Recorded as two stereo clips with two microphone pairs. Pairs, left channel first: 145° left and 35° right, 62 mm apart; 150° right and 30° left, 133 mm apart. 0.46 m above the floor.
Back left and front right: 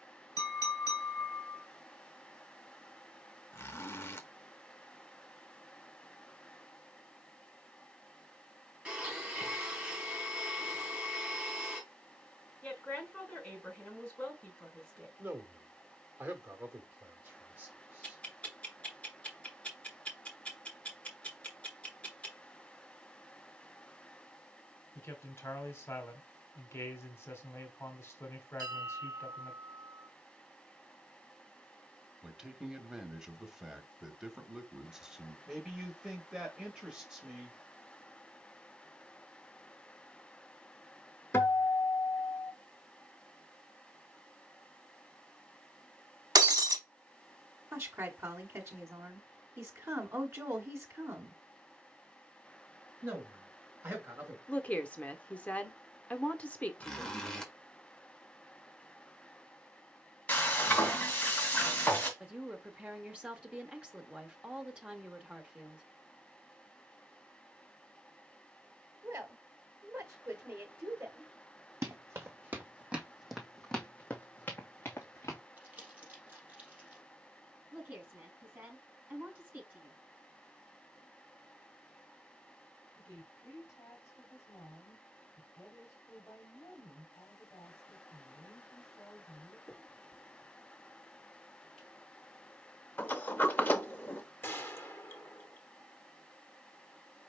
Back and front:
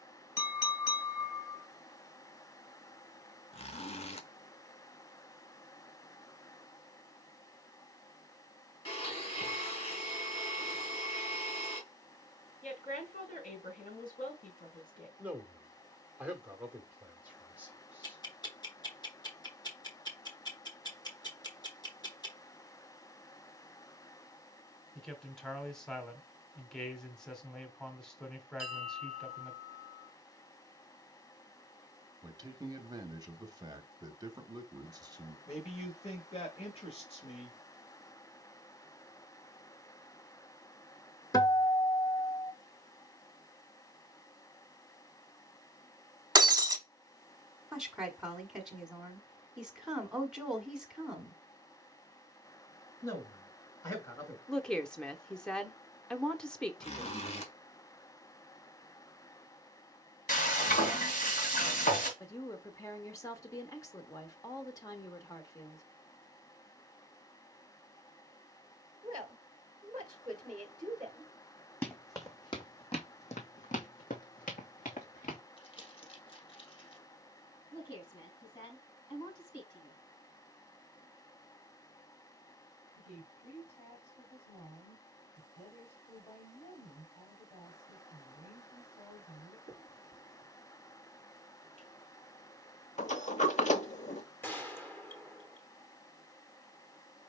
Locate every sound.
0.4 s a clink: 145° left, 1.5 m
3.5 s a zipper: 175° right, 0.6 m
8.8 s a blender: 105° right, 3 m
12.6 s a woman speaking: 140° right, 4 m
15.2 s a man speaking: 35° right, 1.3 m
18.0 s ticking: 165° right, 1.1 m
24.9 s a man speaking: 125° left, 1.1 m
28.6 s a bell: 15° right, 1.0 m
32.2 s a man speaking: 30° left, 0.9 m
35.5 s a man speaking: 110° right, 1.5 m
41.3 s a guitar: 165° left, 0.7 m
46.4 s breaking glass: 30° right, 0.8 m
47.7 s a woman speaking: 55° right, 1.6 m
53.0 s a man speaking: 90° right, 2.5 m
54.5 s a woman speaking: 135° left, 0.7 m
56.8 s a zipper: 135° right, 1.3 m
60.3 s frying: 150° right, 1.9 m
62.2 s a woman speaking: 100° right, 1.0 m
69.0 s a woman speaking: 25° right, 1.2 m
71.8 s running footsteps: 75° right, 1.7 m; by 75.4 s 170° right, 2 m
75.6 s crumpling: 100° right, 2.5 m
77.7 s a woman speaking: 100° right, 3 m
83.0 s a woman speaking: 175° right, 2.5 m
89.7 s a finger snap: 130° right, 4 m
93.0 s a sliding door: 160° right, 0.7 m
94.4 s a gunshot: 145° left, 0.7 m